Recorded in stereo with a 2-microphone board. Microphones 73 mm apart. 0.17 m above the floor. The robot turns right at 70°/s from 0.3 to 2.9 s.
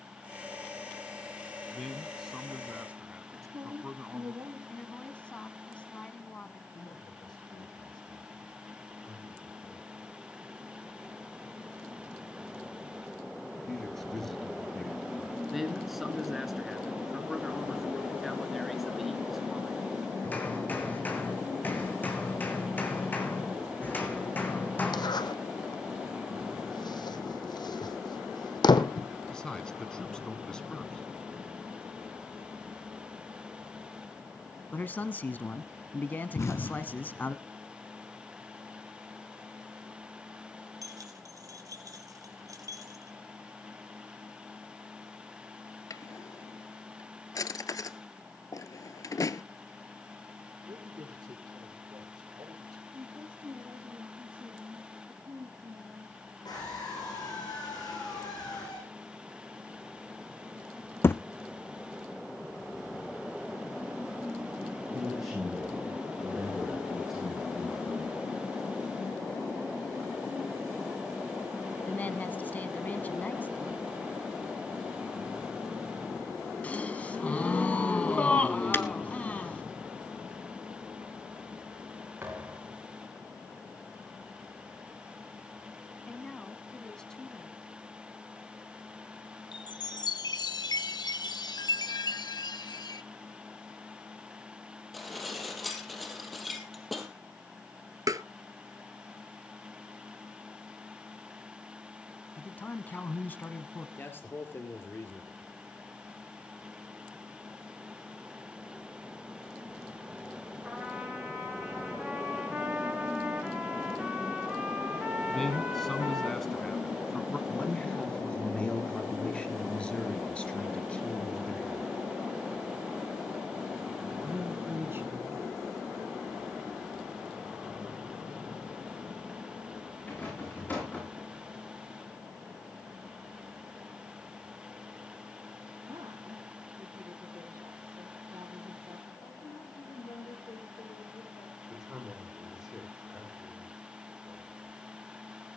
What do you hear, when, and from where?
1.7 s a man speaking: 10° left (ahead or behind), 1.1 m; by 4.3 s 20° right (ahead or behind), 1.1 m
3.3 s a woman speaking: 45° right (ahead or behind), 3.5 m
4.7 s a woman speaking: 15° left (ahead or behind), 1.1 m
6.7 s a man speaking: 80° left, 7.5 m
13.7 s a man speaking: 5° left (ahead or behind), 2.5 m
15.5 s a man speaking: 5° right (ahead or behind), 2.5 m
20.2 s hammering: 25° left (ahead or behind), 2.5 m
24.9 s a zipper: 80° left, 1.2 m
29.3 s a man speaking: 10° left (ahead or behind), 1.3 m
34.7 s a man speaking: 25° left (ahead or behind), 1.1 m
36.4 s an explosion: 40° left (ahead or behind), 1.0 m
40.8 s keys jangling: 50° right (ahead or behind), 3 m
45.9 s a drawer: 50° left (ahead or behind), 0.7 m
50.7 s a man speaking: 70° right (ahead or behind), 5 m
52.9 s a woman speaking: 40° right (ahead or behind), 3.5 m
56.5 s a scream: 65° left (ahead or behind), 8.5 m
61.0 s a thud: 30° left (ahead or behind), 0.7 m
64.9 s a man speaking: 5° right (ahead or behind), 7.5 m
71.9 s a woman speaking: 25° left (ahead or behind), 1.3 m
76.6 s a gasp: 20° left (ahead or behind), 1.5 m
78.7 s breaking glass: 30° left (ahead or behind), 1.3 m
82.2 s a thud: 30° right (ahead or behind), 7 m
86.1 s a woman speaking: 10° left (ahead or behind), 1.0 m
89.5 s a chime: 75° left (ahead or behind), 0.8 m
94.9 s dishes clattering: centre (ahead or behind), 4 m
98.1 s tapping: 55° right (ahead or behind), 0.6 m
102.4 s a man speaking: 25° left (ahead or behind), 1.1 m
104.0 s a man speaking: 30° left (ahead or behind), 4 m
110.6 s a trumpet: 10° right (ahead or behind), 6 m
115.3 s a man speaking: 5° left (ahead or behind), 1.4 m
117.5 s a man speaking: 15° left (ahead or behind), 3 m
124.2 s a man speaking: 30° right (ahead or behind), 1.6 m
130.1 s a rattle: 25° left (ahead or behind), 9 m
135.9 s a woman speaking: 45° right (ahead or behind), 4.5 m
139.2 s a woman speaking: 75° left (ahead or behind), 7 m
141.7 s a man speaking: 5° right (ahead or behind), 7 m